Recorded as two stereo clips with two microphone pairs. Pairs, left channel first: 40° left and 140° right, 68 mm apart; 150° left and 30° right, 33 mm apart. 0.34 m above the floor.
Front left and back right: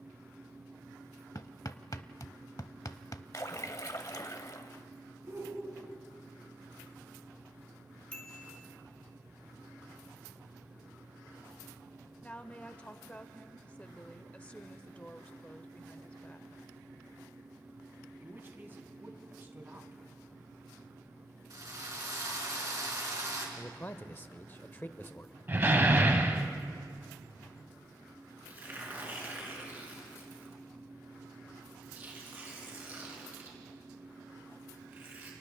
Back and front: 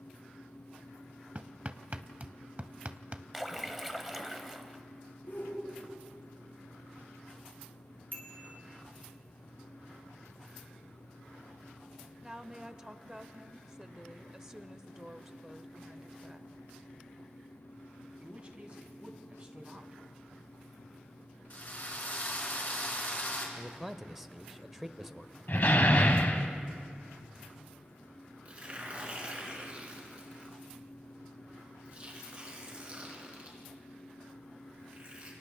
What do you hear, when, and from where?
1.4 s hammering: 10° left, 0.9 m
3.3 s a splash: 55° left, 1.2 m
5.3 s a shout: 175° left, 3.5 m
8.1 s a bicycle bell: 110° left, 2.5 m
12.2 s a woman speaking: 10° left, 0.8 m
18.2 s a man speaking: 85° right, 2.5 m
21.5 s a drill: straight behind, 4 m
23.6 s a man speaking: 50° left, 0.9 m
25.5 s a door slam: 160° left, 1.4 m
28.4 s tearing paper: 80° right, 5 m